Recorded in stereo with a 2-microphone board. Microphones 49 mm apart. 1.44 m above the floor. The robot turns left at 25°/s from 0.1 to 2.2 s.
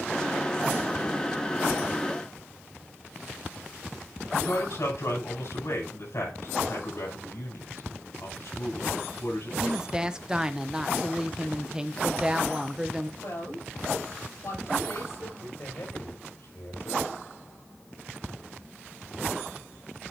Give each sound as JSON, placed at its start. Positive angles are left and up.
{"t": 4.3, "sound": "a man speaking", "side_deg": 70, "distance_m": 6.0}
{"t": 9.6, "sound": "a woman speaking", "side_deg": -15, "distance_m": 0.9}
{"t": 13.2, "sound": "a woman speaking", "side_deg": 65, "distance_m": 7.0}
{"t": 15.4, "sound": "a man speaking", "side_deg": 55, "distance_m": 6.0}